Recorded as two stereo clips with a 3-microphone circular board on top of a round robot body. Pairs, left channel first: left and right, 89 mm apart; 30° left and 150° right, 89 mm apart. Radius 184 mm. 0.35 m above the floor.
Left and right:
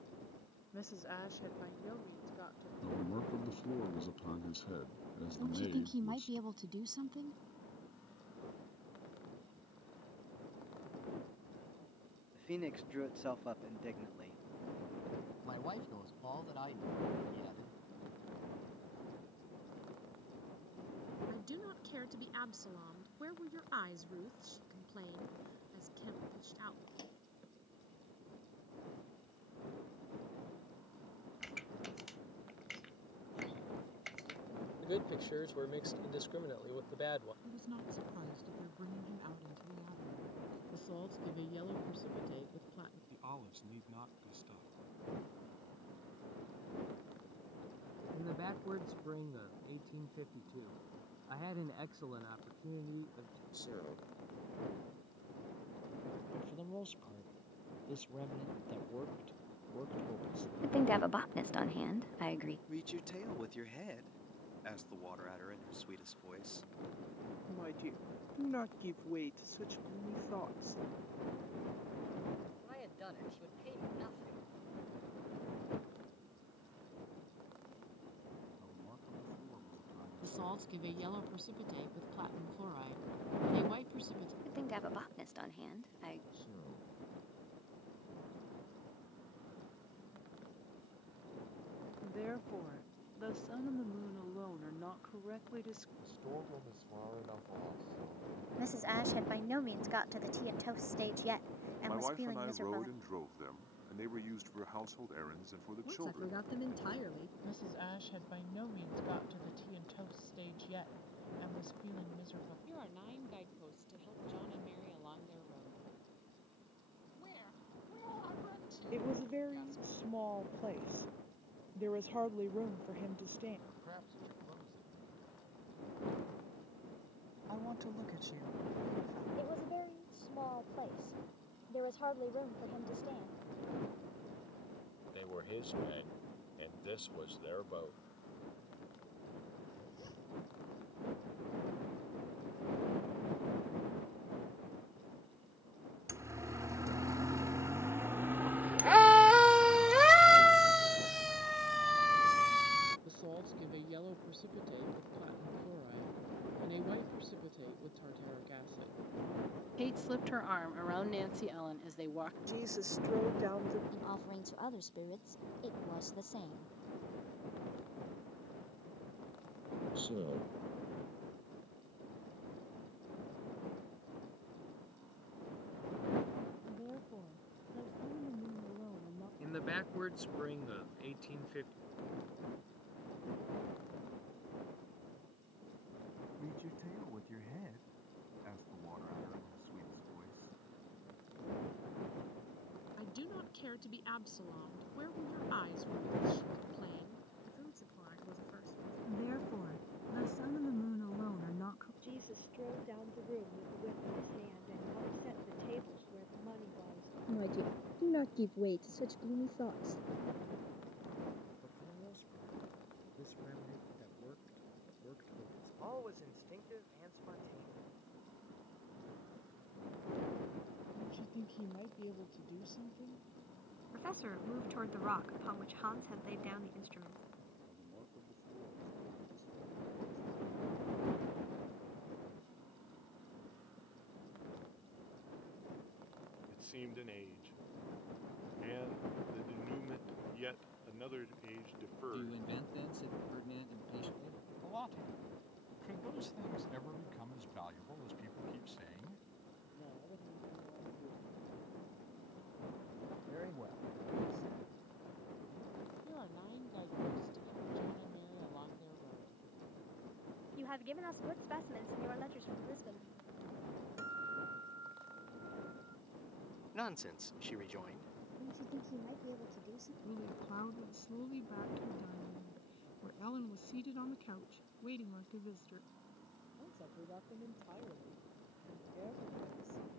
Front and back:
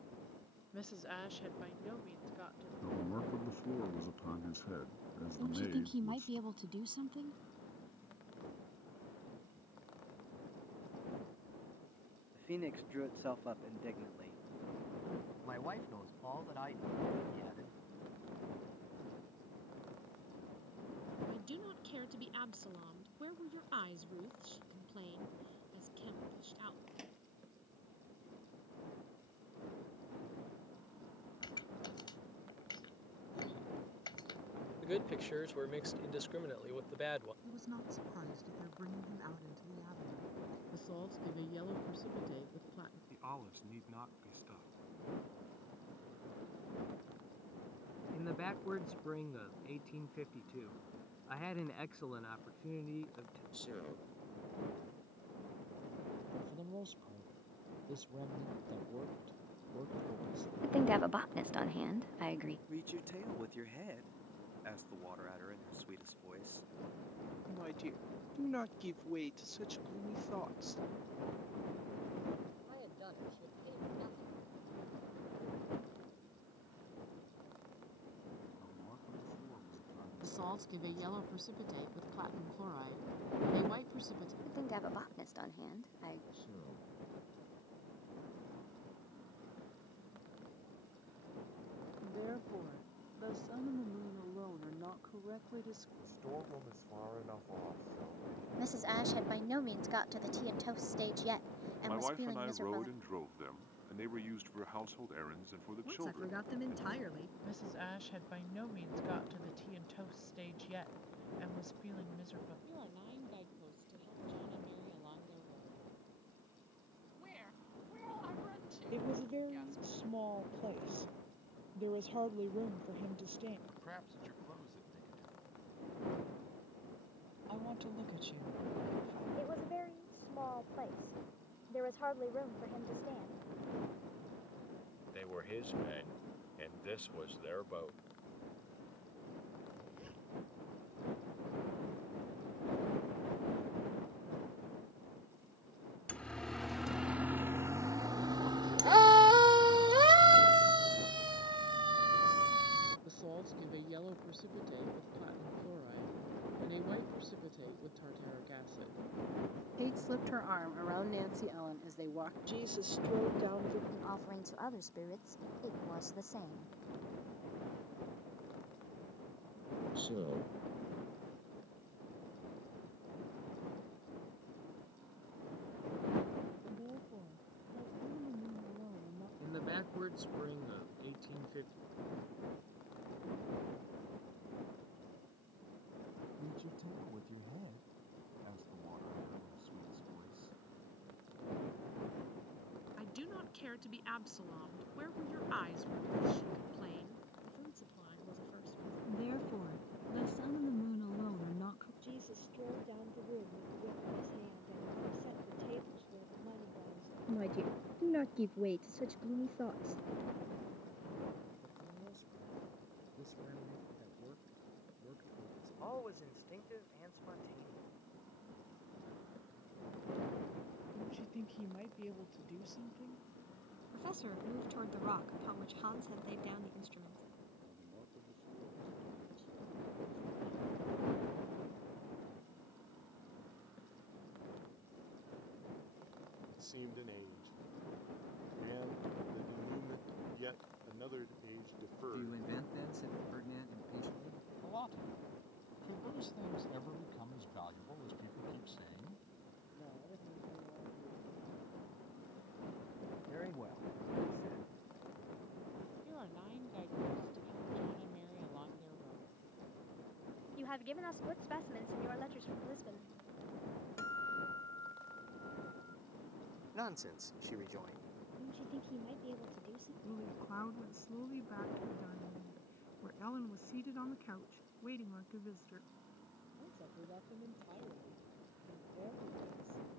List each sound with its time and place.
0.7 s a woman speaking: 95° left; by 2.7 s 135° left
2.8 s a man speaking: 95° left
5.4 s a woman speaking: 130° right
12.3 s a man speaking: 145° right
15.4 s a man speaking: 100° left
21.3 s a woman speaking: 135° right
26.9 s a microwave: 125° left
31.4 s a pop: 5° right
34.8 s a man speaking: 120° left
37.4 s a woman speaking: 100° right
40.7 s a woman speaking: 70° left
43.1 s a man speaking: 80° right
48.1 s a man speaking: 50° right
53.5 s a man speaking: 110° left
56.3 s a man speaking: 170° left
60.6 s a woman speaking: 150° left
62.7 s a man speaking: 165° left
67.5 s a woman speaking: 125° left
72.6 s a man speaking: straight behind
78.6 s a man speaking: 25° right
80.2 s a woman speaking: 105° right
84.5 s a woman speaking: 5° left
86.3 s a man speaking: 60° left
92.0 s a woman speaking: 170° right
96.0 s a man speaking: 90° right
98.6 s a woman speaking: 135° right
101.9 s a man speaking: 100° right
105.8 s a woman speaking: 120° left
107.4 s a woman speaking: 115° left
112.7 s a woman speaking: 175° right
117.1 s a woman speaking: 130° left
118.9 s a woman speaking: 160° right
123.7 s a man speaking: 55° right
127.5 s a woman speaking: 140° right
129.4 s a woman speaking: 100° left
135.1 s a man speaking: 105° left
139.7 s a zipper: 135° left
146.1 s a siren: 40° right; by 152.9 s straight behind
153.1 s a woman speaking: 115° right
159.8 s a woman speaking: 175° right
162.5 s a woman speaking: 140° right
163.9 s a woman speaking: 90° left
169.9 s a man speaking: 115° right
176.7 s a woman speaking: straight behind
179.4 s a man speaking: 175° left
186.4 s a man speaking: 155° right
193.0 s a woman speaking: 125° left
197.4 s a woman speaking: 30° left
199.1 s a woman speaking: 30° left
202.0 s a woman speaking: 165° right
207.3 s a woman speaking: 130° left
211.6 s a man speaking: 155° left
215.8 s a man speaking: 30° right
220.9 s a woman speaking: 120° left
223.9 s a woman speaking: 160° right
227.7 s a man speaking: 145° right
236.5 s a man speaking: 160° right
242.1 s a man speaking: 85° left
244.6 s a man speaking: straight ahead
249.7 s a man speaking: 85° left
253.3 s a man speaking: 35° right
256.1 s a woman speaking: 135° left
260.6 s a woman speaking: 35° right
264.0 s a guitar: 30° right
266.7 s a man speaking: 170° left
268.4 s a woman speaking: 145° right
270.0 s a woman speaking: 95° left
276.6 s a woman speaking: 150° right